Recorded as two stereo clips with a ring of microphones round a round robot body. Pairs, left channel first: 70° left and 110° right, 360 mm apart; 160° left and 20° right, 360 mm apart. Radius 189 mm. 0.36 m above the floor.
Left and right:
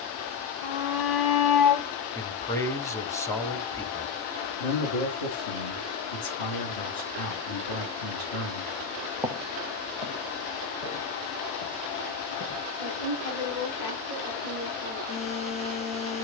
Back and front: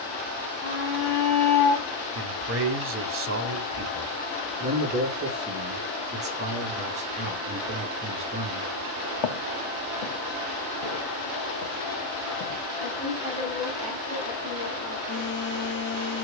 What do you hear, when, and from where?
0.6 s a shout: 30° left, 9 m
2.1 s a man speaking: 10° right, 1.5 m
4.6 s a man speaking: 50° left, 4 m
9.2 s footsteps: 160° left, 2 m; by 12.6 s 120° left, 4.5 m
12.8 s a woman speaking: 30° left, 10 m
15.1 s a phone buzzing: 125° left, 0.8 m